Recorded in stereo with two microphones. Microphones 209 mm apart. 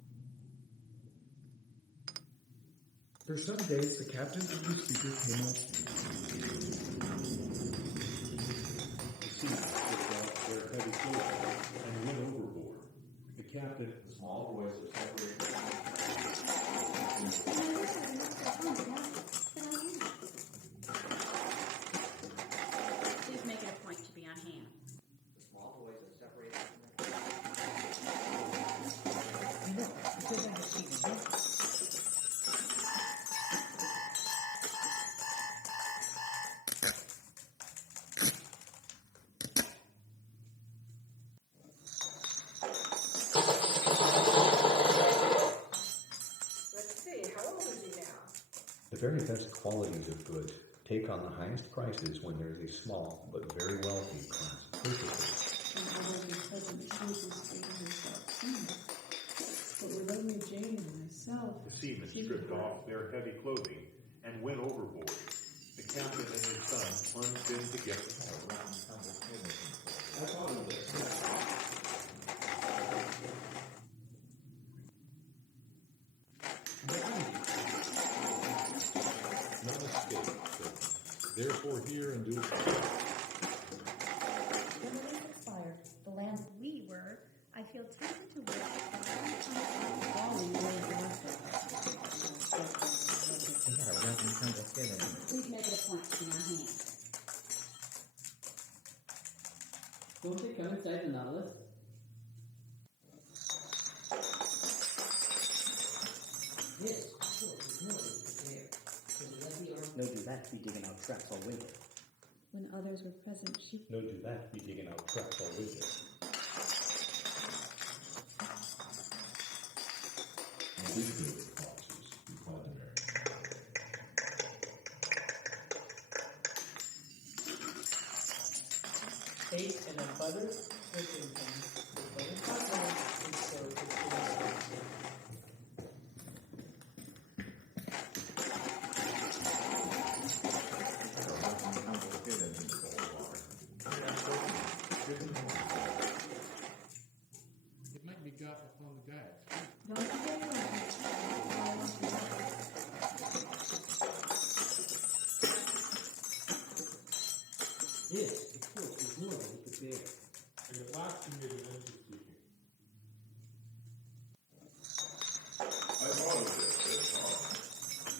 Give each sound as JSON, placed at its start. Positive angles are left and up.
{"t": 3.3, "sound": "a man speaking", "side_deg": 20, "distance_m": 1.9}
{"t": 5.7, "sound": "a sliding door", "side_deg": -35, "distance_m": 1.8}
{"t": 9.2, "sound": "a man speaking", "side_deg": 25, "distance_m": 2.5}
{"t": 14.0, "sound": "a man speaking", "side_deg": -20, "distance_m": 7.0}
{"t": 17.5, "sound": "a woman speaking", "side_deg": 45, "distance_m": 2.5}
{"t": 23.3, "sound": "a woman speaking", "side_deg": 5, "distance_m": 1.4}
{"t": 25.4, "sound": "a man speaking", "side_deg": 55, "distance_m": 9.0}
{"t": 29.6, "sound": "a man speaking", "side_deg": 40, "distance_m": 2.0}
{"t": 32.8, "sound": "an alarm clock", "side_deg": 15, "distance_m": 1.9}
{"t": 36.7, "sound": "tearing paper", "side_deg": 20, "distance_m": 0.6}
{"t": 43.4, "sound": "sawing", "side_deg": 25, "distance_m": 1.2}
{"t": 46.7, "sound": "a woman speaking", "side_deg": 55, "distance_m": 7.5}
{"t": 48.9, "sound": "a man speaking", "side_deg": 35, "distance_m": 2.5}
{"t": 55.7, "sound": "a woman speaking", "side_deg": 60, "distance_m": 5.0}
{"t": 61.6, "sound": "a man speaking", "side_deg": 10, "distance_m": 5.0}
{"t": 68.0, "sound": "a man speaking", "side_deg": 40, "distance_m": 3.5}
{"t": 70.2, "sound": "a man speaking", "side_deg": -30, "distance_m": 4.0}
{"t": 76.8, "sound": "a man speaking", "side_deg": -30, "distance_m": 3.5}
{"t": 79.6, "sound": "a man speaking", "side_deg": 25, "distance_m": 1.5}
{"t": 82.5, "sound": "a door slam", "side_deg": 10, "distance_m": 9.0}
{"t": 84.8, "sound": "a woman speaking", "side_deg": -20, "distance_m": 3.0}
{"t": 86.5, "sound": "a woman speaking", "side_deg": -20, "distance_m": 1.1}
{"t": 90.1, "sound": "a woman speaking", "side_deg": 30, "distance_m": 1.3}
{"t": 93.7, "sound": "a man speaking", "side_deg": 15, "distance_m": 1.5}
{"t": 95.3, "sound": "a woman speaking", "side_deg": 25, "distance_m": 4.0}
{"t": 100.2, "sound": "a man speaking", "side_deg": 65, "distance_m": 3.0}
{"t": 106.8, "sound": "a man speaking", "side_deg": 65, "distance_m": 4.5}
{"t": 110.0, "sound": "a man speaking", "side_deg": 15, "distance_m": 3.0}
{"t": 112.5, "sound": "a woman speaking", "side_deg": 25, "distance_m": 1.5}
{"t": 113.9, "sound": "a man speaking", "side_deg": 35, "distance_m": 2.5}
{"t": 120.8, "sound": "a man speaking", "side_deg": -30, "distance_m": 3.5}
{"t": 123.0, "sound": "a clap", "side_deg": -15, "distance_m": 1.6}
{"t": 129.5, "sound": "a woman speaking", "side_deg": 40, "distance_m": 5.0}
{"t": 135.3, "sound": "footsteps", "side_deg": 50, "distance_m": 3.5}
{"t": 141.0, "sound": "a man speaking", "side_deg": 75, "distance_m": 4.5}
{"t": 147.9, "sound": "a man speaking", "side_deg": -25, "distance_m": 1.9}
{"t": 149.8, "sound": "a woman speaking", "side_deg": 15, "distance_m": 5.5}
{"t": 155.4, "sound": "a snare drum", "side_deg": 15, "distance_m": 1.5}
{"t": 158.1, "sound": "a man speaking", "side_deg": 30, "distance_m": 6.0}
{"t": 160.7, "sound": "a man speaking", "side_deg": 40, "distance_m": 5.5}
{"t": 166.0, "sound": "a man speaking", "side_deg": 45, "distance_m": 7.5}